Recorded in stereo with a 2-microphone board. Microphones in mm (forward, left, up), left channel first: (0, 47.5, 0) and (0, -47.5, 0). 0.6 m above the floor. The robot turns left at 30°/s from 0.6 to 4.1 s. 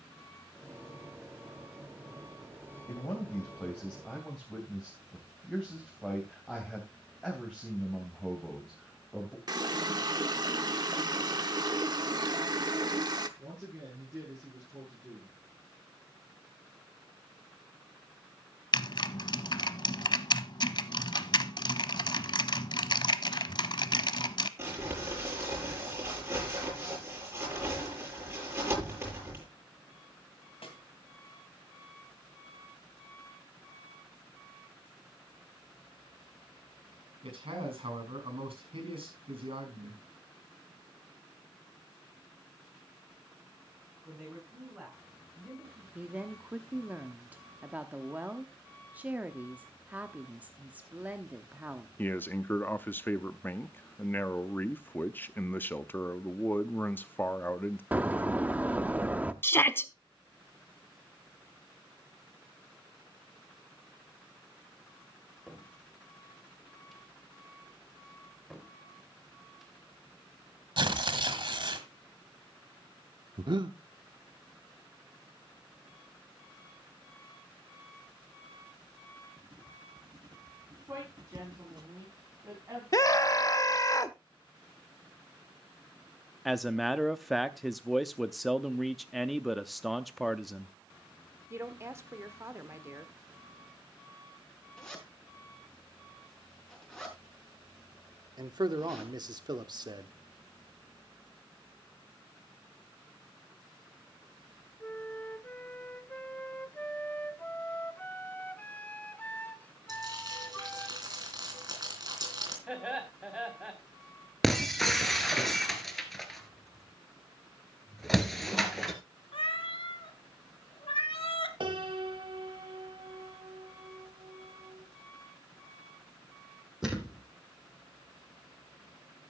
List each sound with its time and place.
2.9 s a man speaking: 45° left, 3 m; by 9.4 s 5° left, 3 m
9.5 s a running tap: 45° right (ahead or behind), 0.9 m
13.4 s a man speaking: 20° right (ahead or behind), 6.5 m
18.7 s typing on a keyboard: 50° left (ahead or behind), 0.6 m
24.6 s crumpling: 25° right (ahead or behind), 8.5 m
30.6 s a snare drum: 80° left, 3 m
37.2 s a man speaking: 75° right (ahead or behind), 6.5 m
44.0 s a man speaking: 15° right (ahead or behind), 6 m
46.0 s a woman speaking: 15° right (ahead or behind), 0.9 m
52.0 s a man speaking: 20° left (ahead or behind), 0.6 m
57.9 s a door slam: 15° right (ahead or behind), 0.9 m
59.4 s a shout: 25° left (ahead or behind), 0.7 m
65.5 s a cupboard door: centre (ahead or behind), 2.5 m
70.8 s tearing paper: 60° right (ahead or behind), 1.4 m
73.4 s breathing: 55° right (ahead or behind), 0.9 m
79.4 s writing: 50° right (ahead or behind), 2 m
80.9 s a woman speaking: 30° right (ahead or behind), 4.5 m
82.9 s a scream: 40° left (ahead or behind), 0.8 m
86.5 s a man speaking: centre (ahead or behind), 0.6 m
91.5 s a woman speaking: 30° right (ahead or behind), 1.3 m
94.8 s a zipper: 10° left (ahead or behind), 4.5 m
98.4 s a man speaking: 45° right (ahead or behind), 1.1 m
104.8 s a flute: 15° left (ahead or behind), 1.1 m
109.9 s frying: 45° right (ahead or behind), 3.5 m
112.7 s laughter: 10° right (ahead or behind), 4.5 m
114.4 s breaking glass: centre (ahead or behind), 1.6 m
119.3 s a cat meowing: 65° left (ahead or behind), 1.1 m
121.6 s a piano: 60° right (ahead or behind), 1.0 m
126.8 s a thud: 5° right (ahead or behind), 3.5 m